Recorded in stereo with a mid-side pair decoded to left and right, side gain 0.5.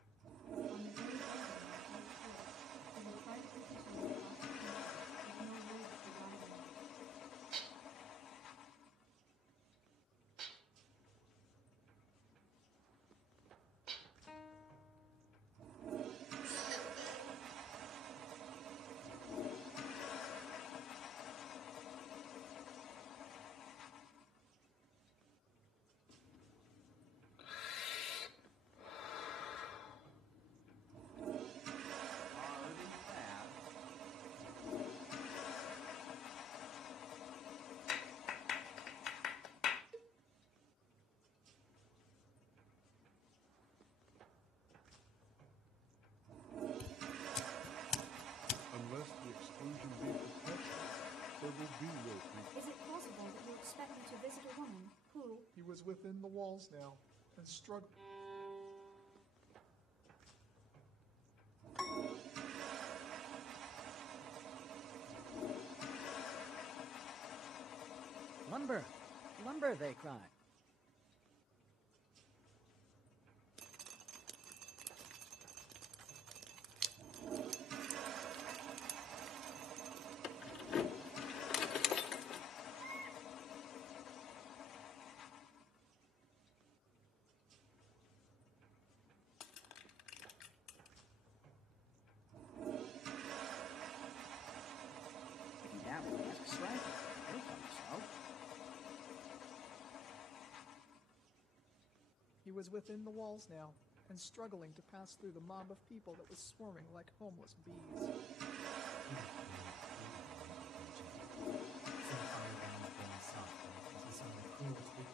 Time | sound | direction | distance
0.7 | a woman speaking | 65° right | 4.5 m
7.5 | dishes clattering | 60° right | 3.5 m
14.3 | a guitar | 25° left | 1.9 m
16.4 | a baby crying | 70° right | 3.5 m
26.1 | breathing | 65° left | 2 m
32.3 | a woman speaking | 45° right | 2.5 m
37.9 | a clap | 55° left | 2.5 m
39.9 | a cowbell | 30° right | 0.9 m
46.8 | scissors | 50° left | 3 m
48.7 | a man speaking | 50° right | 0.9 m
52.5 | a woman speaking | 60° right | 1.6 m
55.6 | a woman speaking | 60° right | 2 m
58.0 | a violin | 30° right | 0.8 m
61.8 | a piano | 10° left | 1.9 m
68.5 | a man speaking | 20° right | 0.6 m
73.6 | dripping | 55° right | 0.9 m
80.2 | keys jangling | 55° left | 2.5 m
82.7 | a baby crying | 70° right | 5 m
89.4 | crushing | 65° left | 2.5 m
95.6 | a man speaking | 40° left | 2.5 m
102.5 | a woman speaking | 25° left | 1.1 m
109.1 | a man speaking | 70° right | 4 m